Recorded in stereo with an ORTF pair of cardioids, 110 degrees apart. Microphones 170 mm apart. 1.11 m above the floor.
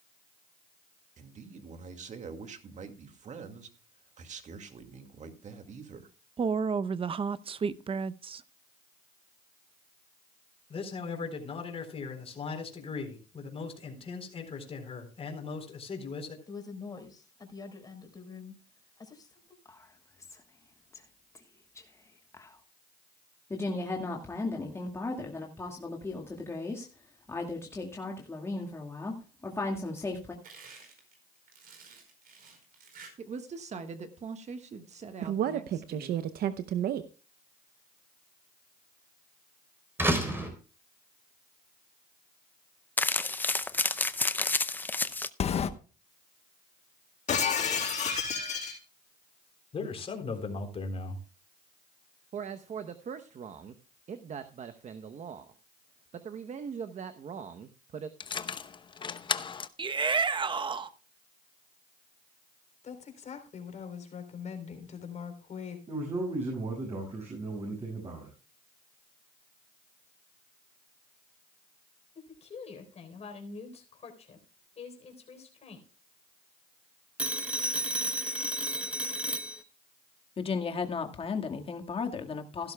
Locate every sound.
1.2 s a man speaking: 45° right, 2 m
6.4 s a woman speaking: 30° right, 0.7 m
10.7 s a man speaking: 35° left, 4 m
16.5 s a woman speaking: 25° left, 4 m
19.6 s whispering: 20° left, 1.3 m
23.5 s a woman speaking: 15° left, 2 m
30.4 s crushing: 55° right, 4.5 m
33.2 s a woman speaking: 40° right, 1.4 m
35.2 s a woman speaking: 65° right, 0.7 m
40.0 s a door slam: 10° right, 3.5 m
43.0 s crumpling: 10° left, 0.6 m
45.4 s a sliding door: 40° left, 0.9 m
47.3 s breaking glass: 45° left, 5 m
49.7 s a man speaking: 35° left, 3.5 m
52.3 s a man speaking: 45° right, 0.9 m
58.2 s keys jangling: 30° left, 0.8 m
59.8 s a shout: 30° right, 1.1 m
62.8 s a woman speaking: 45° left, 4 m
65.9 s a man speaking: 35° right, 6 m
72.2 s a woman speaking: 40° left, 4 m
77.2 s a phone ringing: 5° right, 0.9 m
80.4 s a woman speaking: 35° left, 1.8 m